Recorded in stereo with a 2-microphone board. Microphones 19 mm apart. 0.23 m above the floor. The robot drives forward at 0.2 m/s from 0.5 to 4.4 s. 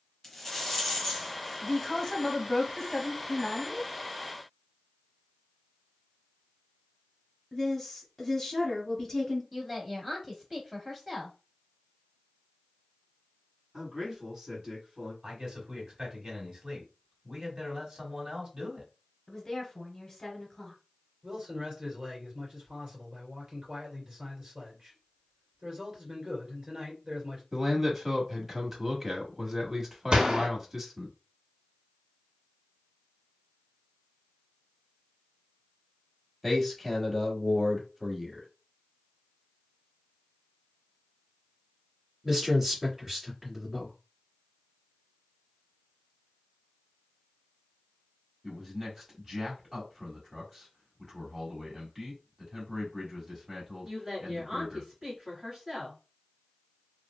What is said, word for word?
Because her mother broke the seventh commandment? This this shutter will be taken. You let your auntie speak for herself. I'm grateful, said Dick, falling. I guess if we expect to get any sleep, we had better let someone else do it. It was therefore near seven o'clock. Wilson rested his leg as much as possible by walking quietly beside the sledge. The result has been good, and tonight there is much. The land that Philip had come to look at was at least five miles distant. Base Canada Ward for years. Mister Inspector stepped into the boat. It was next jacked up from the trucks, which were hauled away empty. The temporary bridge was dismantled. You let your auntie speak for herself.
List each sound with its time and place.
0.2 s a rattle: 20° left (ahead or behind), 1.4 m; by 2.2 s 15° left (ahead or behind), 1.5 m
1.6 s a woman speaking: 25° left (ahead or behind), 1.0 m; by 3.9 s 20° left (ahead or behind), 1.1 m
7.5 s a woman speaking: 20° left (ahead or behind), 1.5 m
9.5 s a woman speaking: 10° right (ahead or behind), 0.9 m
13.7 s a man speaking: 20° right (ahead or behind), 1.9 m
15.2 s a man speaking: 40° right (ahead or behind), 1.3 m
19.3 s a woman speaking: 25° left (ahead or behind), 1.2 m
21.2 s a man speaking: 20° right (ahead or behind), 2 m
27.5 s a man speaking: 15° right (ahead or behind), 1.1 m
30.1 s a gunshot: 60° right (ahead or behind), 0.9 m
36.4 s a man speaking: 5° right (ahead or behind), 1.0 m
42.2 s a man speaking: 20° right (ahead or behind), 1.9 m
48.4 s a man speaking: 15° right (ahead or behind), 1.3 m
53.9 s a woman speaking: 15° right (ahead or behind), 2 m